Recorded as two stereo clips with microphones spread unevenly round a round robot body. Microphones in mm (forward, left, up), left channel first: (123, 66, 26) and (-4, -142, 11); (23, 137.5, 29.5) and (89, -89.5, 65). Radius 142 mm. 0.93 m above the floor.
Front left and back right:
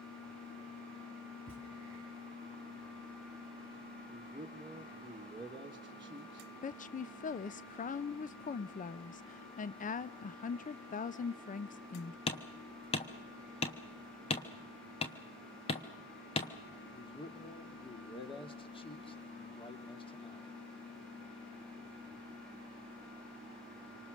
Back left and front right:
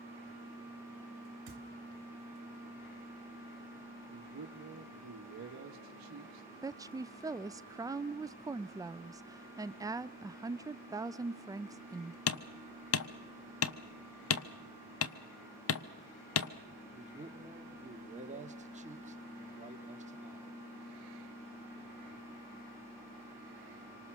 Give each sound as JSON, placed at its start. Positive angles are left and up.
{"t": 1.5, "sound": "a thud", "azimuth_deg": 155, "distance_m": 3.0}
{"t": 4.1, "sound": "a man speaking", "azimuth_deg": -55, "distance_m": 1.5}
{"t": 6.6, "sound": "a woman speaking", "azimuth_deg": 10, "distance_m": 0.5}
{"t": 12.3, "sound": "hammering", "azimuth_deg": 130, "distance_m": 0.8}
{"t": 16.9, "sound": "a man speaking", "azimuth_deg": -10, "distance_m": 2.0}